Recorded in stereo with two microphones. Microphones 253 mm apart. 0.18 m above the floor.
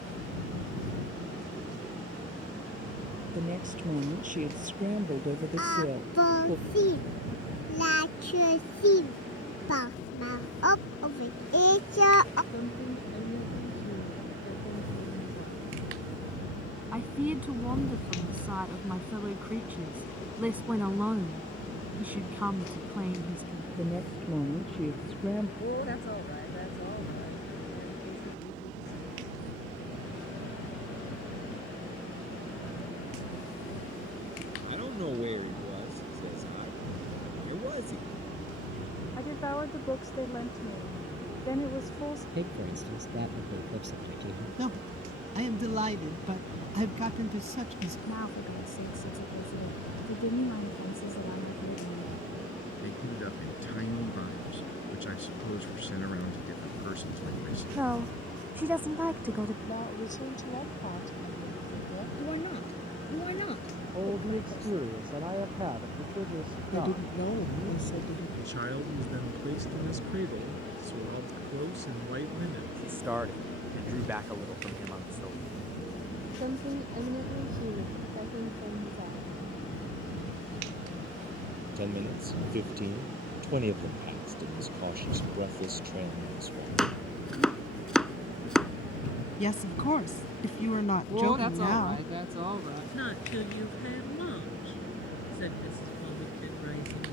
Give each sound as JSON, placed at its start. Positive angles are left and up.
{"t": 3.3, "sound": "a woman speaking", "side_deg": -30}
{"t": 5.6, "sound": "singing", "side_deg": 70}
{"t": 12.5, "sound": "a woman speaking", "side_deg": 45}
{"t": 16.9, "sound": "a woman speaking", "side_deg": -5}
{"t": 23.8, "sound": "a woman speaking", "side_deg": 0}
{"t": 25.6, "sound": "a woman speaking", "side_deg": 45}
{"t": 34.6, "sound": "a man speaking", "side_deg": -25}
{"t": 39.2, "sound": "a woman speaking", "side_deg": 15}
{"t": 42.4, "sound": "a man speaking", "side_deg": -45}
{"t": 44.6, "sound": "a man speaking", "side_deg": -25}
{"t": 48.1, "sound": "a woman speaking", "side_deg": 80}
{"t": 52.8, "sound": "a man speaking", "side_deg": 50}
{"t": 57.8, "sound": "a woman speaking", "side_deg": -5}
{"t": 59.7, "sound": "a woman speaking", "side_deg": 30}
{"t": 62.2, "sound": "a woman speaking", "side_deg": 25}
{"t": 63.9, "sound": "a man speaking", "side_deg": -20}
{"t": 66.7, "sound": "a woman speaking", "side_deg": 45}
{"t": 68.4, "sound": "a man speaking", "side_deg": -50}
{"t": 72.8, "sound": "a man speaking", "side_deg": -10}
{"t": 76.4, "sound": "a woman speaking", "side_deg": -35}
{"t": 81.8, "sound": "a man speaking", "side_deg": -35}
{"t": 86.8, "sound": "chopping", "side_deg": 5}
{"t": 89.4, "sound": "a woman speaking", "side_deg": 30}
{"t": 91.1, "sound": "a woman speaking", "side_deg": -20}
{"t": 92.9, "sound": "a woman speaking", "side_deg": 60}